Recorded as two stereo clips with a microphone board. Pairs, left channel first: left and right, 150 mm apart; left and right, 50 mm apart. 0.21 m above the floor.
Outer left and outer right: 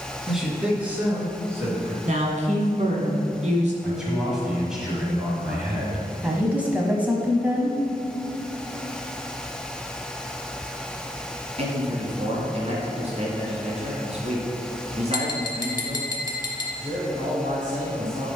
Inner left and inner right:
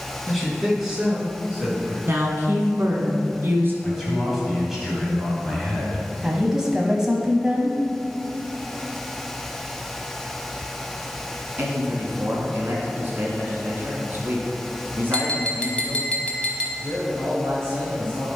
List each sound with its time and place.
0.3 s a man speaking: centre (ahead or behind), 2.5 m; by 1.9 s 20° right (ahead or behind), 3.5 m
2.0 s a woman speaking: 50° right (ahead or behind), 1.9 m
3.8 s a man speaking: 5° right (ahead or behind), 1.6 m
6.2 s a woman speaking: 10° right (ahead or behind), 1.0 m
11.6 s a man speaking: 45° right (ahead or behind), 2 m
15.1 s tapping: 25° left (ahead or behind), 1.3 m
16.8 s a man speaking: 55° right (ahead or behind), 2.5 m